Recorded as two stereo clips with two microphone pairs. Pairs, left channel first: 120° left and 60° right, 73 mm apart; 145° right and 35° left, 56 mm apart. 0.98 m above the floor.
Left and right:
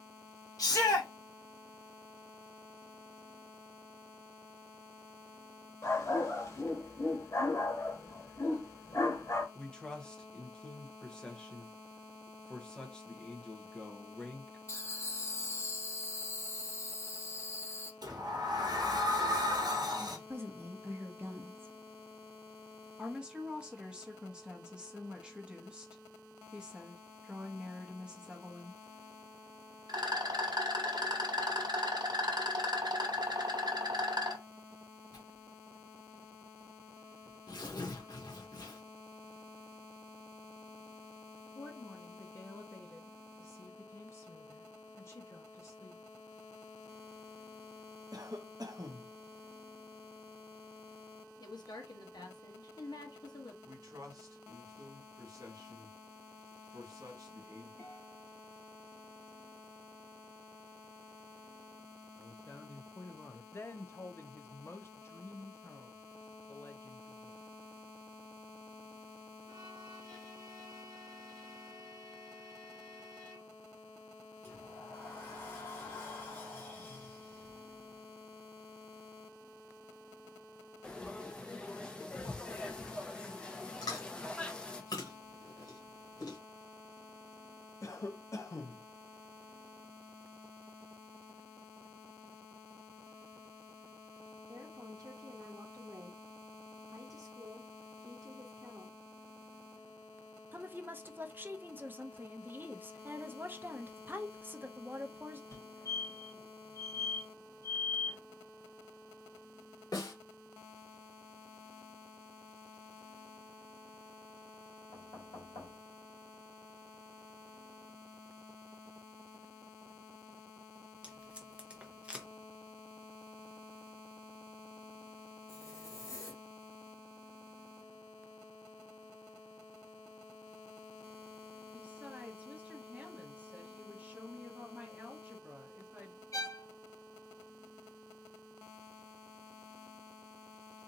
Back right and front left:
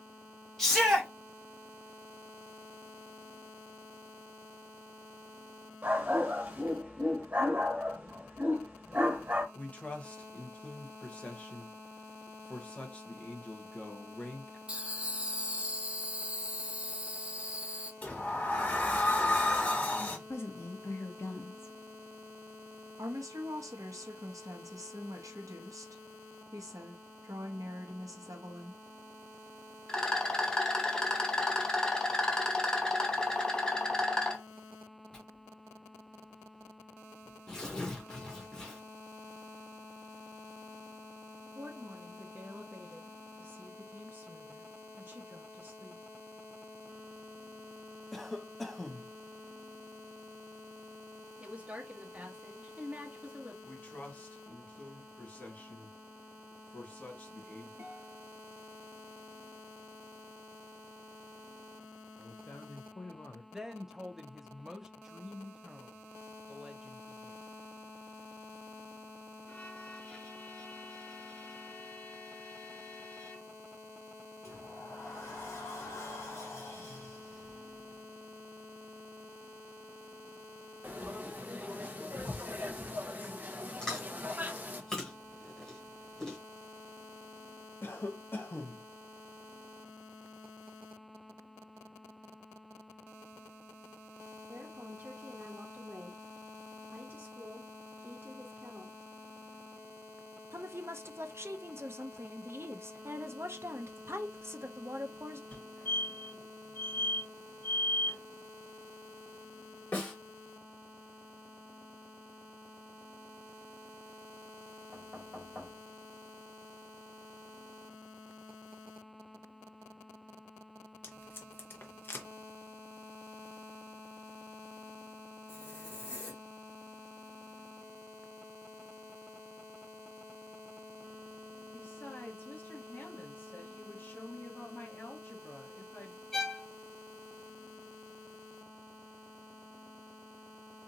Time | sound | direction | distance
0.6 | a shout | 130° left | 1.3 m
5.8 | a dog barking | 90° left | 1.0 m
9.6 | a man speaking | 175° right | 0.9 m
14.7 | laughter | 90° left | 0.8 m
18.0 | a sliding door | 85° right | 1.1 m
20.3 | a woman speaking | 110° right | 0.8 m
23.0 | a woman speaking | 20° left | 0.7 m
29.9 | a rattle | 70° right | 0.9 m
35.1 | tearing paper | 135° left | 1.3 m
41.5 | a woman speaking | 80° left | 0.9 m
48.1 | a cough | 60° right | 0.6 m
51.4 | a woman speaking | 100° left | 1.1 m
53.6 | a man speaking | 85° right | 1.5 m
57.8 | a guitar | 75° left | 1.5 m
62.2 | a man speaking | straight behind | 0.5 m
63.5 | a woman speaking | 110° left | 0.5 m
69.5 | a violin | 80° right | 0.9 m
74.4 | a sliding door | straight behind | 1.4 m
80.8 | frying | 55° left | 0.7 m
83.8 | chewing | 135° left | 1.4 m
87.8 | a cough | 165° left | 0.7 m
94.5 | a woman speaking | 15° right | 0.8 m
100.5 | a woman speaking | straight ahead | 0.6 m
105.5 | a fire alarm | 155° left | 2.5 m
109.9 | a snare drum | 155° left | 2 m
114.9 | knocking | 130° left | 2.5 m
121.0 | tape being pulled | 125° right | 0.8 m
125.5 | a zipper | 165° left | 2.5 m
131.7 | a woman speaking | 115° right | 1.0 m
136.3 | a violin | 130° left | 0.8 m